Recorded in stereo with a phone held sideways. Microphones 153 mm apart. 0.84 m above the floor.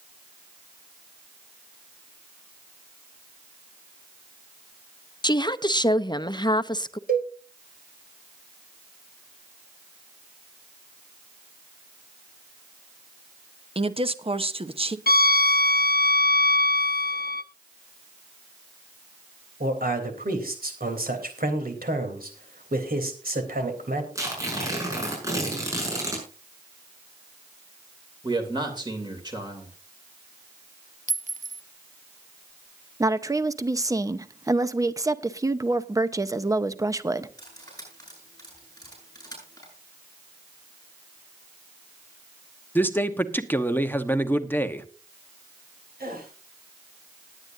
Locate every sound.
5.2 s a woman speaking: 30° left (ahead or behind), 0.6 m
7.1 s a cowbell: 70° right (ahead or behind), 3.5 m
13.8 s a woman speaking: 40° right (ahead or behind), 0.9 m
15.1 s a violin: 80° left, 0.8 m
19.6 s a man speaking: 75° right (ahead or behind), 3 m
24.1 s tearing paper: 20° right (ahead or behind), 6.5 m
28.2 s a man speaking: 30° right (ahead or behind), 2.5 m
31.1 s a clink: 55° right (ahead or behind), 0.8 m
33.0 s a woman speaking: 20° right (ahead or behind), 0.7 m
37.4 s cutlery clinking: 25° left (ahead or behind), 9 m
42.8 s a man speaking: 15° left (ahead or behind), 1.1 m
46.0 s a gasp: 85° right, 5.5 m